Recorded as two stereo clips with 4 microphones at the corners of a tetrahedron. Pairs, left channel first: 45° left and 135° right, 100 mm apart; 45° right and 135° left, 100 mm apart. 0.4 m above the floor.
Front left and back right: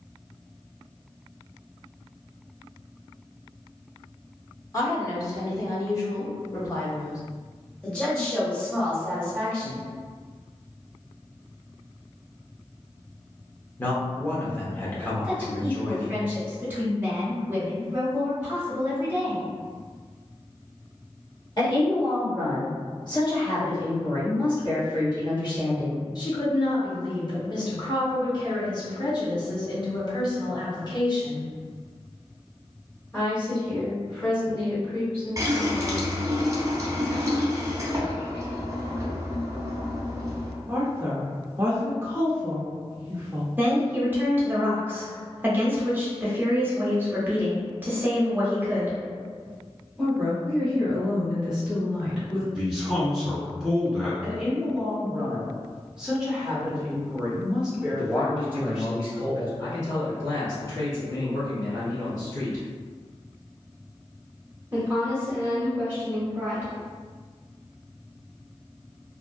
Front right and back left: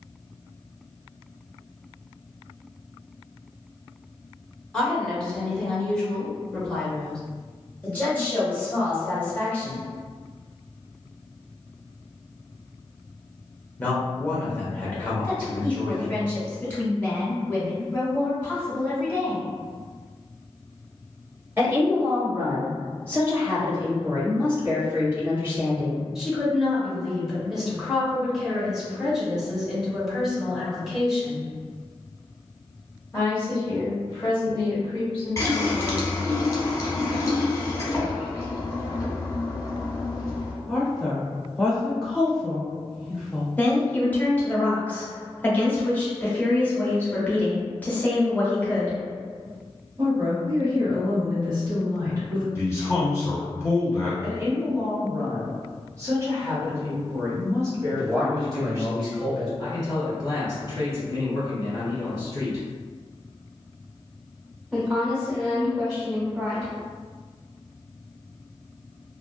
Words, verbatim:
I haven't noticed anything unusual, replied Rose. The judge showed small satisfaction. Not one of them had come up to Such enjoy equal the friendships between men and women grow more possible every day. And in the long run, such a habit of inquiry must bear fruit in understanding. She could not believe that Mister Cropper would carry his prejudices into a personal application. I sit here. Presently it creeps into my heart. Arthur, what have you called for? You fall. Then he returned to the rocks, against which the furious waves were beating, to save what he could. Barbara, we are here alone in the still night with... These humps are pulled at... And in the long run, such a habit of inquiry must bear... The water was doing all these cold. I can tell at a glance the traits of many working men I meet on the street. An honest and unquestioning pride.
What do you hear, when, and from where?
4.7 s a woman speaking: 30° left, 0.8 m
7.8 s a woman speaking: 15° right, 1.1 m
13.8 s a man speaking: straight ahead, 0.8 m
15.2 s a woman speaking: 85° right, 0.9 m
21.6 s a woman speaking: 75° left, 1.6 m
26.1 s a woman speaking: 50° left, 0.9 m
33.1 s a woman speaking: 10° left, 1.4 m
35.4 s a running tap: 90° right, 0.8 m
40.7 s a woman speaking: 130° right, 0.8 m
43.6 s a woman speaking: 90° right, 0.8 m
50.0 s a woman speaking: 145° left, 1.3 m
52.5 s a man speaking: 45° right, 1.3 m
54.2 s a woman speaking: 150° left, 0.9 m
57.9 s a man speaking: 30° left, 1.2 m
59.6 s a man speaking: 10° right, 1.5 m
64.7 s a woman speaking: 140° right, 1.0 m